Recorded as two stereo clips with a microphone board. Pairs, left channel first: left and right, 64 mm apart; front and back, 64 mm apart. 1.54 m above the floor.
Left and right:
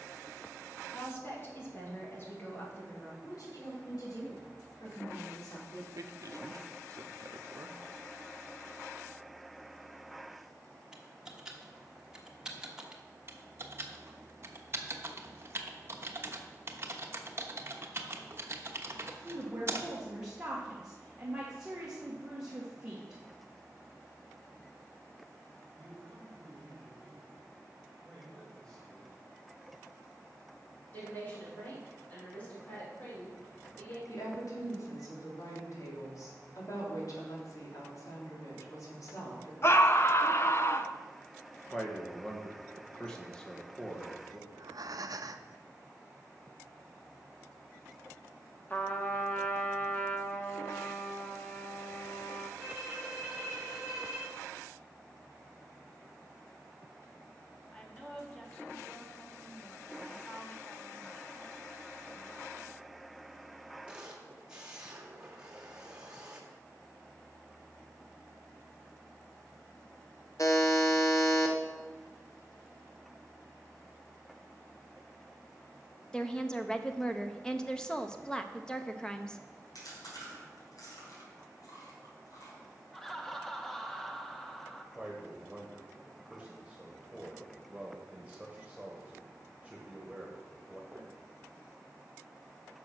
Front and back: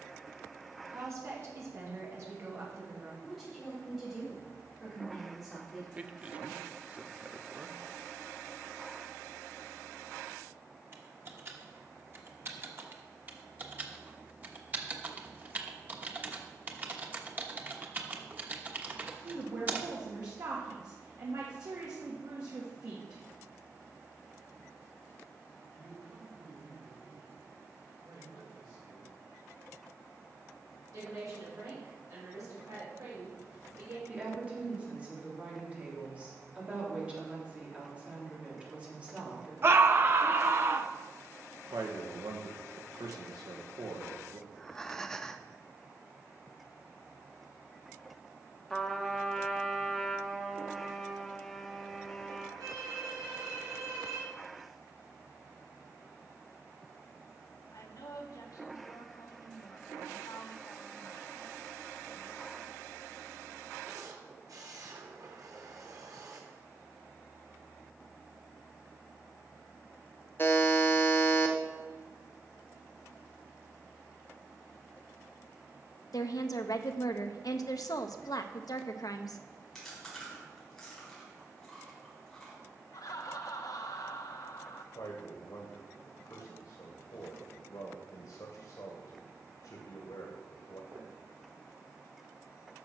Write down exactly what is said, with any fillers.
Prospect is better as we go up the river. What would you like me to do? Reply softly. You would wear holes in her stockings and might seriously bruise her feet. Divination of rank, an aristocratic prelude. The opportunisms of the writing tables, about which Alexei Alexandrovich was himself. Ah! Quite a wonderful person is sort of poor. Their hands are red with murder, and their souls black with darker crimes. Quite a wonderful person so poor, dwelling in such a solitude, should be aware of what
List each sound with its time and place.
0.8 s a woman speaking: 135° left, 3 m
3.2 s a woman speaking: 90° left, 4.5 m
6.0 s a man speaking: 115° right, 0.7 m
10.9 s typing on a keyboard: 165° right, 1.3 m
13.3 s typing on a keyboard: 130° right, 1.1 m
19.2 s a woman speaking: 170° right, 1.6 m
25.8 s a man speaking: 165° left, 5.5 m
30.9 s a woman speaking: 150° left, 6 m
34.1 s a woman speaking: 110° left, 3.5 m
39.6 s a scream: 130° left, 0.8 m
41.7 s a man speaking: 165° left, 1.8 m
44.5 s breathing: 80° right, 0.6 m
48.7 s a trumpet: 80° left, 1.0 m
52.6 s a violin: 170° right, 4 m
57.7 s a woman speaking: 15° left, 1.8 m
63.9 s a camera shutter: 165° right, 1.9 m
70.4 s a buzzer: 55° left, 1.1 m
76.1 s a woman speaking: 10° left, 0.8 m
79.8 s chewing: 80° left, 4 m
82.9 s laughter: 5° left, 1.1 m
85.0 s a man speaking: 5° right, 1.8 m
90.9 s footsteps: 175° right, 5 m; by 92.9 s 160° left, 6 m